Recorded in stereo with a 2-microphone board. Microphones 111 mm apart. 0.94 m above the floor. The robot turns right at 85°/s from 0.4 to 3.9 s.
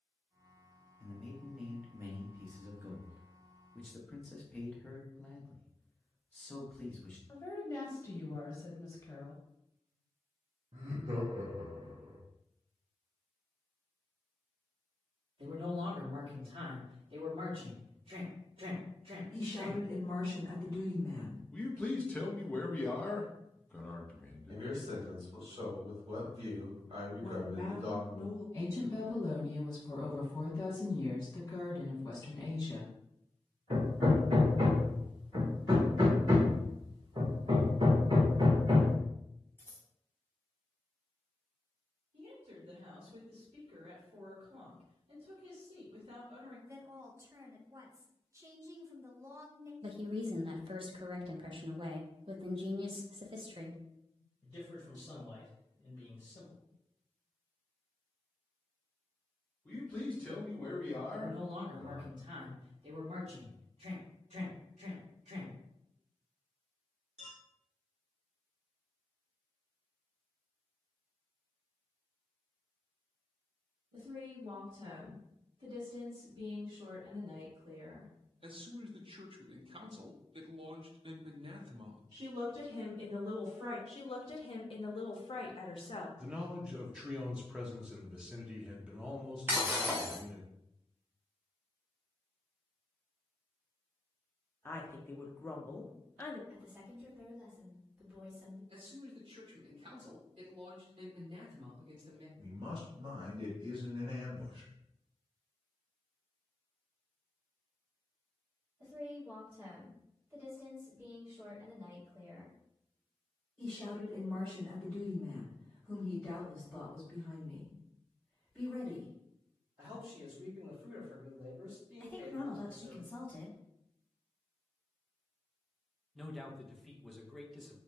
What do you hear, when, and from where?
1.0 s a man speaking: 15° left (ahead or behind), 0.8 m
7.3 s a woman speaking: 25° left (ahead or behind), 1.1 m
10.7 s laughter: 60° right (ahead or behind), 0.7 m
15.4 s a man speaking: 65° right (ahead or behind), 1.6 m
19.3 s a woman speaking: 25° left (ahead or behind), 2 m
21.5 s a man speaking: 15° left (ahead or behind), 0.6 m
24.5 s a man speaking: 65° right (ahead or behind), 1.9 m
27.2 s a woman speaking: 45° left (ahead or behind), 0.7 m
28.5 s a woman speaking: 35° left (ahead or behind), 1.7 m
33.7 s hammering: 45° right (ahead or behind), 0.7 m
39.6 s scissors: 20° left (ahead or behind), 0.6 m
42.1 s a woman speaking: 80° right, 1.7 m
46.7 s a woman speaking: 25° right (ahead or behind), 0.5 m
49.8 s a woman speaking: 50° right (ahead or behind), 0.6 m
54.4 s a man speaking: 30° left (ahead or behind), 1.4 m
59.6 s a man speaking: 10° left (ahead or behind), 1.4 m
61.1 s a man speaking: 75° right (ahead or behind), 1.3 m
67.2 s a clink: 90° right, 1.3 m
73.9 s a woman speaking: 50° right (ahead or behind), 1.6 m
78.4 s a man speaking: 55° right (ahead or behind), 0.6 m
82.1 s a woman speaking: 45° right (ahead or behind), 1.1 m
83.9 s a woman speaking: 55° left (ahead or behind), 0.7 m
86.2 s a man speaking: 10° right (ahead or behind), 0.5 m
89.5 s breaking glass: 20° right (ahead or behind), 1.1 m
94.7 s a woman speaking: 20° left (ahead or behind), 0.6 m
96.5 s a woman speaking: 10° right (ahead or behind), 1.8 m
98.7 s a man speaking: 55° right (ahead or behind), 1.2 m
102.4 s a man speaking: 50° right (ahead or behind), 1.4 m
108.8 s a woman speaking: 25° right (ahead or behind), 1.7 m
113.6 s a woman speaking: 15° left (ahead or behind), 1.8 m
119.8 s a man speaking: 15° right (ahead or behind), 1.9 m
122.0 s a woman speaking: 15° left (ahead or behind), 0.7 m
126.2 s a man speaking: centre (ahead or behind), 0.6 m